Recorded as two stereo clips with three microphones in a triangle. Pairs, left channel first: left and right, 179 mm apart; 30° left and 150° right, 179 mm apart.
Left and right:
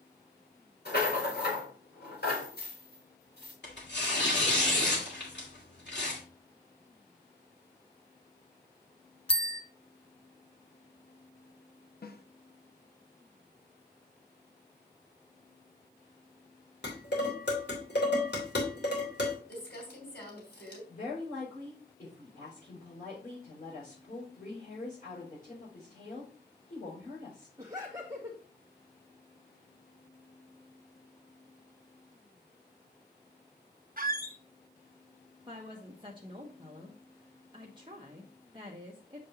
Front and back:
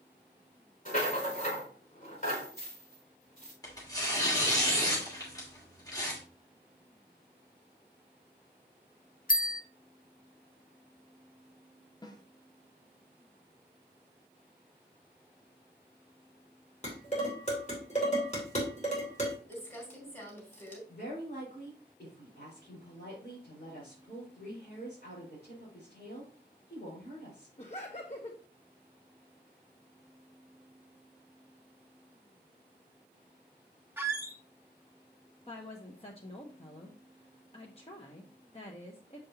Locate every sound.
0.8 s a rattle: 70° left, 5 m
3.6 s tearing paper: 100° left, 2.5 m
9.3 s a bell: 45° left, 0.5 m
12.0 s a snare drum: 90° left, 0.7 m
16.8 s dishes clattering: 80° left, 3 m
19.5 s crumpling: 105° left, 2.5 m
20.9 s a woman speaking: 55° left, 4.5 m
27.6 s laughter: 20° right, 0.8 m
34.0 s a squeak: 75° right, 0.8 m
35.5 s a woman speaking: 30° right, 0.8 m